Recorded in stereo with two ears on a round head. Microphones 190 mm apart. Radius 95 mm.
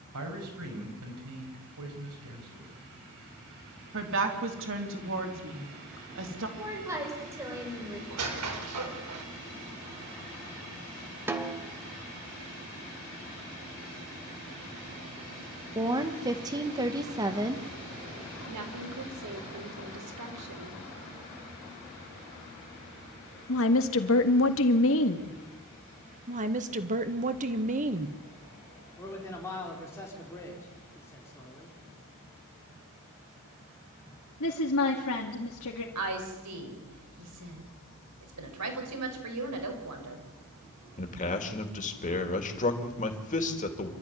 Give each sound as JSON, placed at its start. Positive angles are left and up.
{"t": 0.1, "sound": "a man speaking", "side_deg": -85, "distance_m": 7.0}
{"t": 3.9, "sound": "a woman speaking", "side_deg": -65, "distance_m": 3.5}
{"t": 6.6, "sound": "a woman speaking", "side_deg": -15, "distance_m": 6.5}
{"t": 8.1, "sound": "a squeak", "side_deg": -85, "distance_m": 4.0}
{"t": 11.3, "sound": "a snare drum", "side_deg": -10, "distance_m": 1.4}
{"t": 15.8, "sound": "a woman speaking", "side_deg": -15, "distance_m": 1.2}
{"t": 18.5, "sound": "a woman speaking", "side_deg": -90, "distance_m": 4.0}
{"t": 23.5, "sound": "a woman speaking", "side_deg": 65, "distance_m": 1.8}
{"t": 26.3, "sound": "a woman speaking", "side_deg": -35, "distance_m": 1.6}
{"t": 29.0, "sound": "a man speaking", "side_deg": 15, "distance_m": 4.0}
{"t": 34.4, "sound": "a woman speaking", "side_deg": 75, "distance_m": 2.5}
{"t": 36.0, "sound": "a woman speaking", "side_deg": -85, "distance_m": 5.0}
{"t": 41.0, "sound": "a man speaking", "side_deg": 35, "distance_m": 2.5}